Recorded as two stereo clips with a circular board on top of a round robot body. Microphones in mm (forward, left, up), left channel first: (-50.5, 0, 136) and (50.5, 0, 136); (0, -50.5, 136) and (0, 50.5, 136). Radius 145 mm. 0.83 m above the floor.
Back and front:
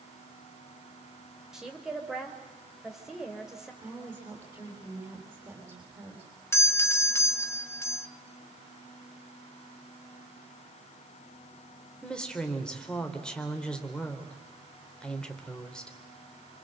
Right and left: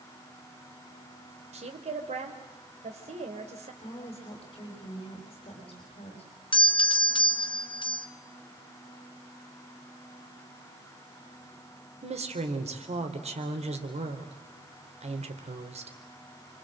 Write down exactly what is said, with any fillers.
Chief, get a breath. The sea air to set. I always have to drink the meds that are first. Mystery means fog that challenges the world, I interposed.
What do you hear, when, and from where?
1.5 s a woman speaking: 85° left, 3 m
3.8 s a woman speaking: 55° right, 7 m
6.5 s a doorbell: 120° right, 1.7 m
12.0 s a woman speaking: 100° left, 3.5 m